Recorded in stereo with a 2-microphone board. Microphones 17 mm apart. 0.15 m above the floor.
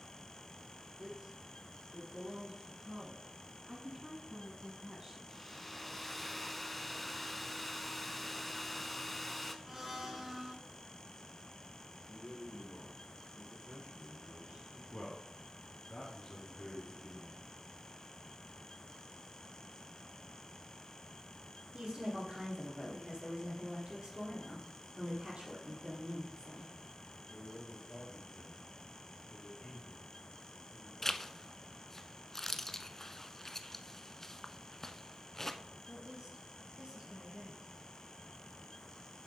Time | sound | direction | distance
1.0 | a man speaking | 35° right (ahead or behind) | 1.8 m
3.7 | a woman speaking | 25° right (ahead or behind) | 1.2 m
5.3 | a hair dryer | 5° left (ahead or behind) | 0.7 m
9.7 | a blender | 25° right (ahead or behind) | 1.6 m
12.1 | a man speaking | 65° right (ahead or behind) | 3.5 m
14.9 | a man speaking | 40° left (ahead or behind) | 1.7 m
21.7 | a woman speaking | 70° right (ahead or behind) | 4 m
27.3 | a man speaking | 60° left (ahead or behind) | 3 m
31.0 | a zipper | 20° left (ahead or behind) | 0.5 m
35.9 | a woman speaking | 60° right (ahead or behind) | 3 m